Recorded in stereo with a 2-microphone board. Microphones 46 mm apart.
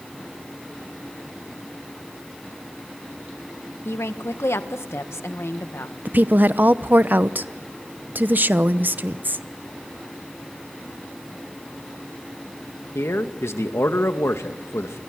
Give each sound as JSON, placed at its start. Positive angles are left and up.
{"t": 3.9, "sound": "a woman speaking", "side_deg": 75, "distance_m": 1.5}
{"t": 6.0, "sound": "a woman speaking", "side_deg": -40, "distance_m": 0.9}
{"t": 12.9, "sound": "a man speaking", "side_deg": 80, "distance_m": 1.8}